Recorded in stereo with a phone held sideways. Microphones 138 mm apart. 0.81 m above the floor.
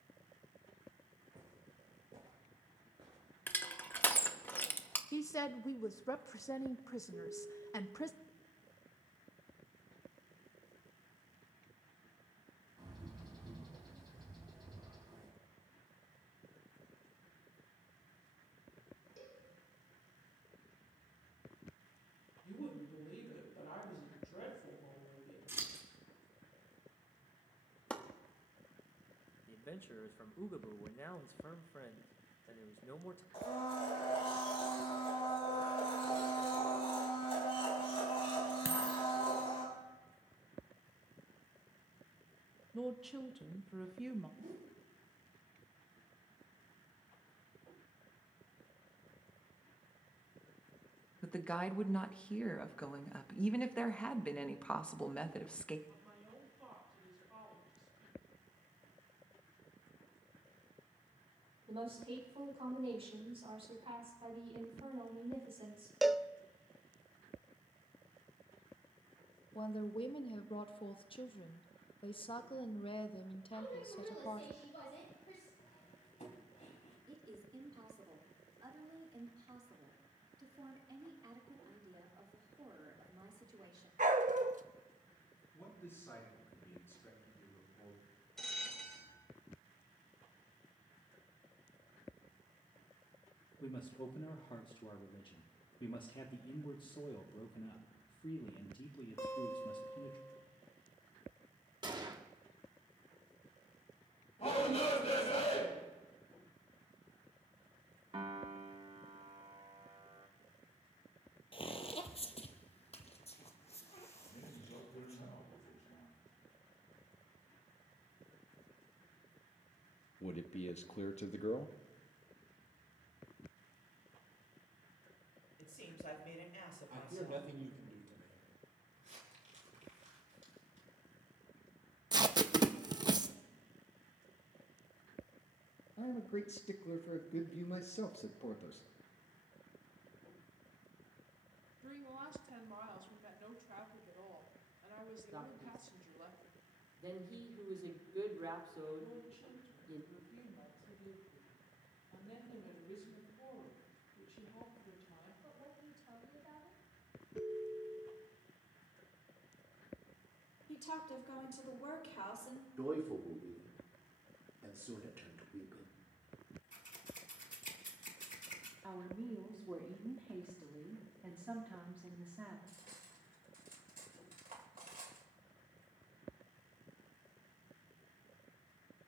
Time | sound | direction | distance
1.4 | footsteps | 35° right (ahead or behind) | 3.5 m
3.5 | crushing | 15° left (ahead or behind) | 0.8 m
5.1 | a woman speaking | 20° left (ahead or behind) | 0.6 m
7.1 | a ringtone | 60° right (ahead or behind) | 2 m
12.8 | a bird | 35° right (ahead or behind) | 7 m
19.2 | a cowbell | 65° left (ahead or behind) | 7.5 m
22.4 | a woman speaking | 70° left (ahead or behind) | 5.5 m
25.5 | scissors | 20° right (ahead or behind) | 3.5 m
27.9 | chopping | 10° left (ahead or behind) | 1.5 m
29.5 | a man speaking | 15° left (ahead or behind) | 0.7 m
33.3 | a blender | 45° left (ahead or behind) | 6.5 m
38.6 | a dropped coin | 20° right (ahead or behind) | 1.0 m
42.7 | a woman speaking | centre (ahead or behind) | 0.7 m
44.4 | a whoosh | 75° right (ahead or behind) | 1.9 m
51.2 | a woman speaking | 10° left (ahead or behind) | 0.9 m
55.9 | a woman speaking | 5° right (ahead or behind) | 7.5 m
61.7 | a woman speaking | 45° right (ahead or behind) | 7 m
66.0 | a cowbell | centre (ahead or behind) | 0.5 m
69.5 | a woman speaking | 40° left (ahead or behind) | 0.7 m
73.5 | a woman speaking | 50° left (ahead or behind) | 4 m
75.6 | cutlery clinking | 55° left (ahead or behind) | 3.5 m
77.1 | a woman speaking | 30° right (ahead or behind) | 2.5 m
84.0 | a dog barking | 65° right (ahead or behind) | 0.7 m
85.5 | a man speaking | 15° left (ahead or behind) | 8.5 m
88.4 | a bell | 5° left (ahead or behind) | 2.5 m
93.6 | a man speaking | 35° left (ahead or behind) | 1.2 m
99.2 | a guitar | 20° left (ahead or behind) | 1.1 m
101.8 | a gunshot | 30° right (ahead or behind) | 1.3 m
104.4 | a shout | 55° left (ahead or behind) | 4.5 m
108.1 | a piano | 40° right (ahead or behind) | 1.2 m
111.5 | footsteps | 40° left (ahead or behind) | 1.0 m
114.2 | a man speaking | 60° left (ahead or behind) | 6 m
120.2 | a man speaking | 55° left (ahead or behind) | 0.7 m
125.6 | a man speaking | 80° left | 3 m
126.9 | a man speaking | 75° right (ahead or behind) | 3 m
129.0 | crumpling | 60° right (ahead or behind) | 5 m
132.1 | tape being pulled | 30° right (ahead or behind) | 0.6 m
136.0 | a man speaking | 50° left (ahead or behind) | 1.0 m
141.8 | a woman speaking | 70° right (ahead or behind) | 1.9 m
145.3 | a man speaking | 30° right (ahead or behind) | 2.5 m
149.0 | a woman speaking | 50° left (ahead or behind) | 5.5 m
155.4 | a woman speaking | 30° right (ahead or behind) | 5.5 m
157.3 | a ringtone | 10° right (ahead or behind) | 2 m
160.7 | a woman speaking | 50° left (ahead or behind) | 3 m
162.8 | a man speaking | 15° right (ahead or behind) | 2 m
166.7 | scissors | 65° left (ahead or behind) | 1.9 m
168.8 | a woman speaking | 15° right (ahead or behind) | 1.6 m
172.7 | cutlery clinking | 80° right | 1.8 m